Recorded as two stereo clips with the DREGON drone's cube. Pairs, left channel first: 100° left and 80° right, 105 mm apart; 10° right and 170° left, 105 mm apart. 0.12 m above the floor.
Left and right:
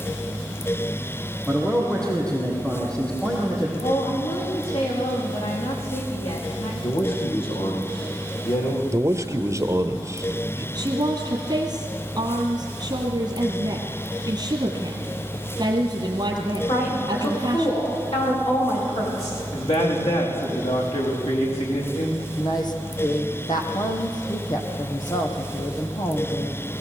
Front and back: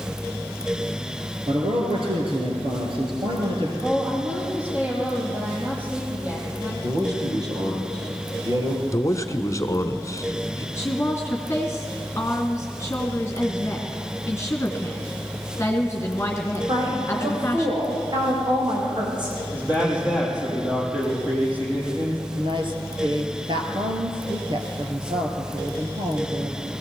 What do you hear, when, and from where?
1.5 s a man speaking: straight behind, 3.5 m
3.8 s a woman speaking: 95° left, 7 m
6.8 s a man speaking: 120° left, 4.5 m
8.9 s a man speaking: 45° right, 1.4 m
10.8 s a woman speaking: 65° right, 2 m
16.7 s a woman speaking: 130° left, 9.5 m
19.5 s a man speaking: 95° left, 6 m
22.4 s a woman speaking: 140° left, 3 m